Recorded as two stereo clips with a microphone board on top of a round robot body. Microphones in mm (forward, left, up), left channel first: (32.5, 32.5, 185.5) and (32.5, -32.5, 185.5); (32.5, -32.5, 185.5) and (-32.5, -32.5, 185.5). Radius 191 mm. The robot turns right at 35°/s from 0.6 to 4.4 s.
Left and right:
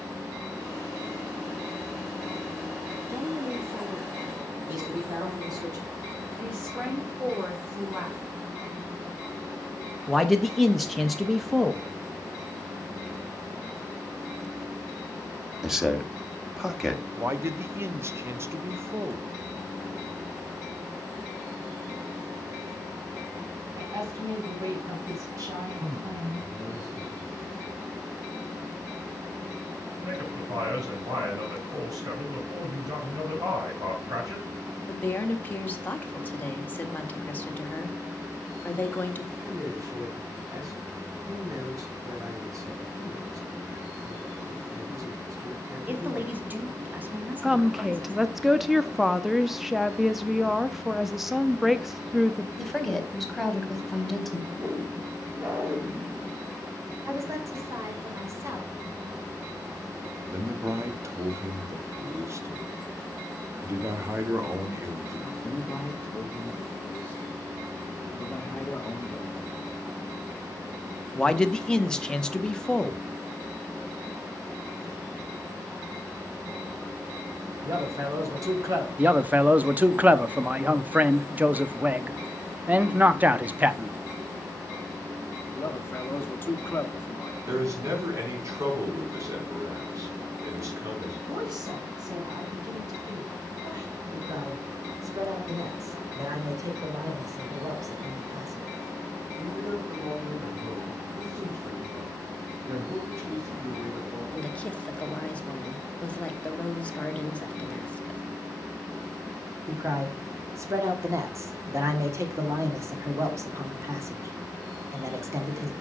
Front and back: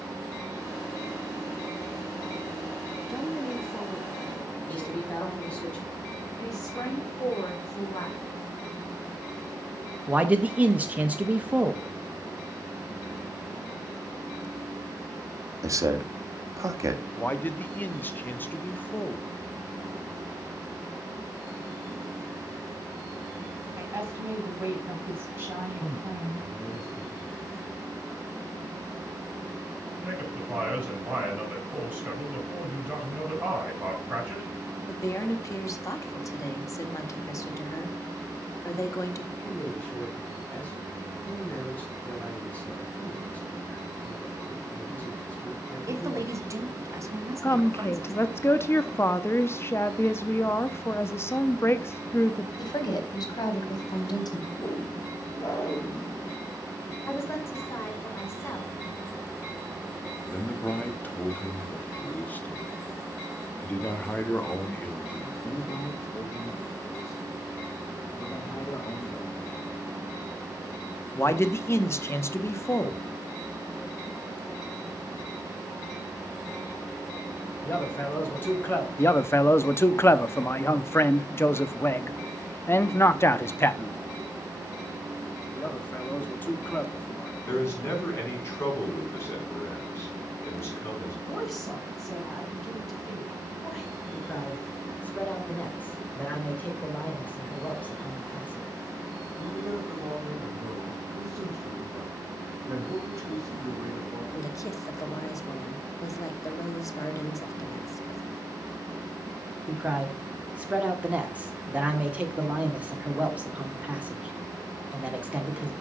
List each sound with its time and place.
3.1 s a woman speaking: 95° right, 1.6 m; by 5.6 s 50° right, 1.6 m
4.6 s a man speaking: 70° right, 4.5 m
6.4 s a woman speaking: 25° right, 1.9 m
10.1 s a man speaking: straight behind, 1.1 m
15.6 s a man speaking: 170° right, 1.5 m
17.1 s a man speaking: 55° right, 1.0 m
23.8 s a woman speaking: 120° right, 4.5 m
25.8 s a man speaking: 80° right, 5 m
30.0 s a man speaking: 110° right, 5 m
34.9 s a woman speaking: 30° left, 1.8 m
39.4 s a man speaking: 65° right, 4 m
45.9 s a woman speaking: 145° right, 1.7 m
47.4 s a woman speaking: 5° right, 0.8 m
52.6 s a woman speaking: 5° left, 2.5 m
54.5 s a whoosh: 35° right, 3.5 m
57.1 s a woman speaking: 50° right, 2.5 m
60.3 s a man speaking: 60° right, 1.7 m
65.4 s a man speaking: 30° left, 1.2 m
71.2 s a man speaking: 15° left, 1.2 m
77.6 s a man speaking: 55° right, 3 m
79.0 s a man speaking: 35° right, 0.9 m
85.5 s a man speaking: 55° left, 1.6 m
87.5 s a man speaking: 50° right, 4.5 m
91.2 s a woman speaking: 90° right, 5 m
94.1 s a man speaking: 65° right, 2.5 m
99.4 s a man speaking: 125° right, 3.5 m
104.3 s a woman speaking: 25° left, 1.4 m
109.7 s a man speaking: 115° right, 2 m